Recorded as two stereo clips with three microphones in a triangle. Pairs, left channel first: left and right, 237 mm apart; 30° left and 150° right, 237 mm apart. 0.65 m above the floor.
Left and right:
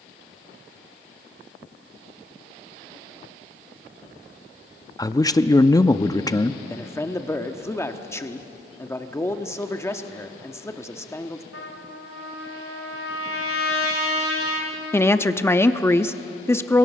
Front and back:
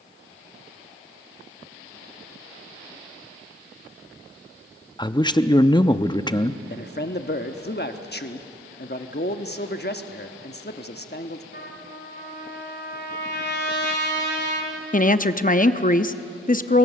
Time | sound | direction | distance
5.0 | a man speaking | 50° left | 0.5 m
6.7 | a man speaking | 15° left | 1.0 m
11.5 | a trumpet | 70° left | 2.5 m
14.9 | a woman speaking | 20° left | 0.6 m